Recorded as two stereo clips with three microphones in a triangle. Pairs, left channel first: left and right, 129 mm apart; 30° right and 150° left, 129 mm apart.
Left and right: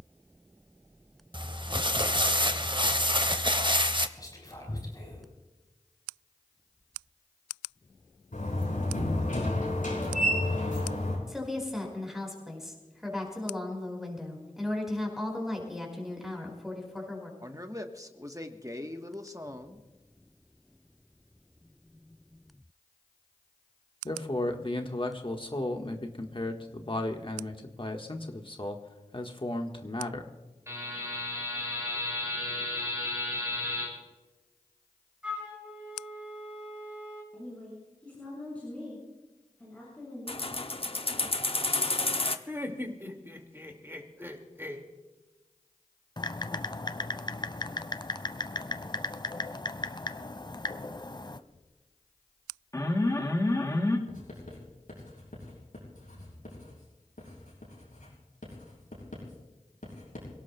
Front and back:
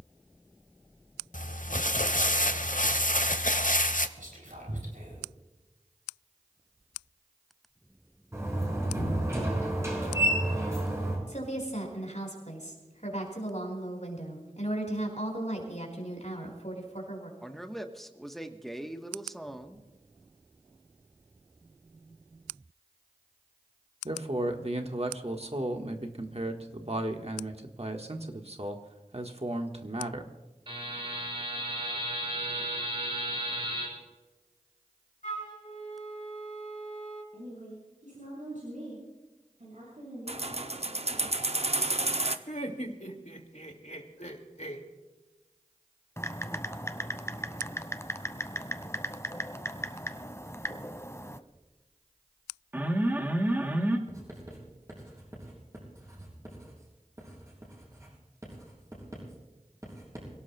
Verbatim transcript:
Sylvia sat in the house place, her back to the long, low window, in order to have all the light the afternoon hour afforded for her work. On her lips was a gay little song. Therefore, the intellectual soul may be compared to the body animated by a sensitive soul as form to matter. Anyway, he's not known to me, and after the next...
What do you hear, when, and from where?
1.3 s crumpling: 35° right, 0.7 m
4.2 s whispering: 150° left, 6.5 m
8.3 s a door slam: 80° left, 6 m
11.3 s a woman speaking: 5° right, 4.5 m
17.4 s a man speaking: 115° right, 1.1 m
24.1 s a man speaking: 130° left, 1.4 m
30.7 s a buzzer: 160° right, 7.5 m
35.2 s a flute: 10° right, 3 m
37.3 s a woman speaking: 170° left, 6.5 m
40.3 s keys jangling: 125° left, 0.8 m
42.5 s laughter: 20° right, 2 m
46.2 s typing on a keyboard: 35° left, 0.7 m
52.7 s an alarm: 95° left, 1.3 m
54.1 s writing: 85° left, 6 m